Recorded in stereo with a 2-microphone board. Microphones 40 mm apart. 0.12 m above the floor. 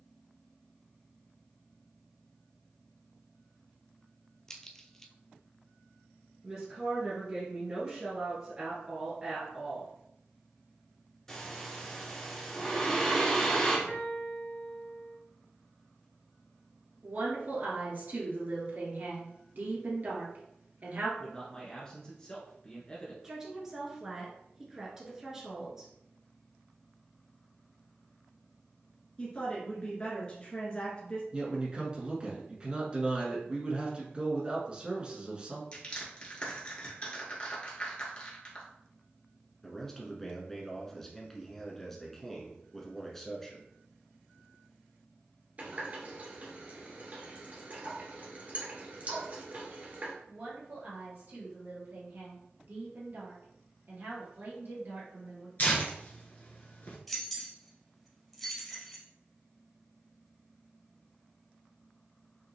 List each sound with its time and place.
4.5 s a crack: 15° left (ahead or behind), 0.5 m
6.4 s a woman speaking: 25° right (ahead or behind), 1.5 m
11.3 s breathing: 15° left (ahead or behind), 1.8 m
13.9 s a piano: 60° left (ahead or behind), 0.9 m
17.0 s a woman speaking: 50° right (ahead or behind), 1.7 m
21.2 s a man speaking: 15° left (ahead or behind), 1.3 m
23.2 s a woman speaking: 15° right (ahead or behind), 1.4 m
29.2 s a woman speaking: 25° left (ahead or behind), 1.2 m
31.3 s a man speaking: 25° right (ahead or behind), 1.2 m
35.7 s crushing: 30° left (ahead or behind), 1.8 m
39.6 s a man speaking: 10° left (ahead or behind), 1.1 m
45.6 s a running tap: 40° right (ahead or behind), 1.4 m
50.3 s a woman speaking: 55° right (ahead or behind), 2 m
55.6 s tearing paper: 45° left (ahead or behind), 1.2 m
57.1 s keys jangling: 5° left (ahead or behind), 1.5 m